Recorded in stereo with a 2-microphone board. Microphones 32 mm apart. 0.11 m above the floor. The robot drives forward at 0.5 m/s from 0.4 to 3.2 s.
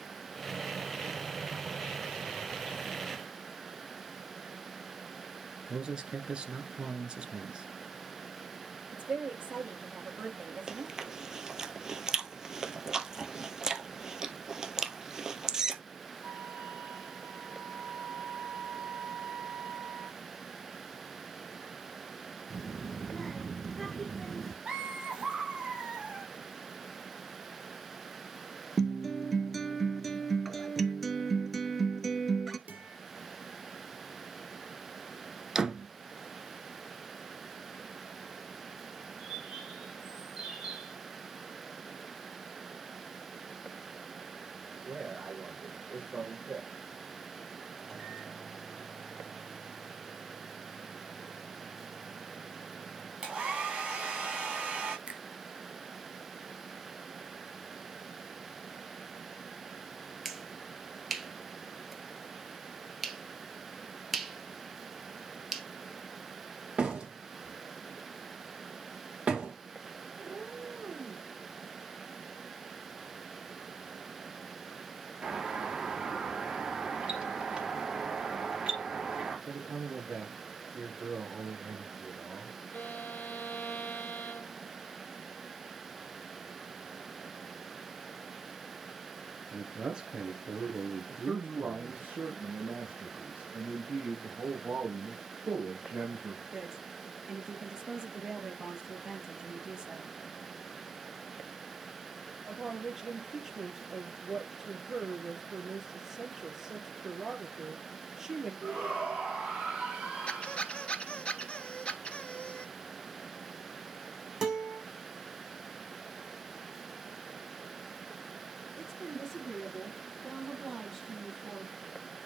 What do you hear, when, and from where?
5.7 s a man speaking: 25° right (ahead or behind), 1.2 m
8.9 s a woman speaking: 50° right (ahead or behind), 7 m
10.7 s chewing: 20° right (ahead or behind), 1.0 m
16.2 s a flute: 45° right (ahead or behind), 2.5 m
22.5 s a child speaking: 5° left (ahead or behind), 0.7 m
24.6 s laughter: 30° right (ahead or behind), 6 m
28.8 s a guitar: 5° left (ahead or behind), 0.8 m
32.7 s a guitar: 50° right (ahead or behind), 2.5 m
35.5 s a door slam: 15° right (ahead or behind), 0.8 m
39.2 s a bird: 35° right (ahead or behind), 2.5 m
44.9 s a man speaking: 35° right (ahead or behind), 5.5 m
47.8 s a microwave: centre (ahead or behind), 3 m
53.2 s a hair dryer: 30° right (ahead or behind), 5 m
55.1 s a finger snap: 40° right (ahead or behind), 1.4 m
60.2 s a finger snap: 5° right (ahead or behind), 1.5 m
66.8 s a door slam: 40° right (ahead or behind), 3.5 m
70.2 s a cat meowing: 35° right (ahead or behind), 4.5 m
75.2 s a doorbell: 30° right (ahead or behind), 2.5 m
79.5 s a man speaking: 50° right (ahead or behind), 3.5 m
82.7 s a violin: 70° left (ahead or behind), 0.6 m
89.5 s a man speaking: 25° right (ahead or behind), 1.7 m
91.1 s a man speaking: 55° right (ahead or behind), 3.5 m
96.5 s a woman speaking: 20° right (ahead or behind), 2.5 m
102.5 s a woman speaking: 10° right (ahead or behind), 1.9 m
108.6 s a shout: 45° right (ahead or behind), 7 m
110.3 s a squeak: 35° left (ahead or behind), 1.2 m
114.4 s a guitar: 20° right (ahead or behind), 3 m
118.8 s a woman speaking: 5° left (ahead or behind), 3.5 m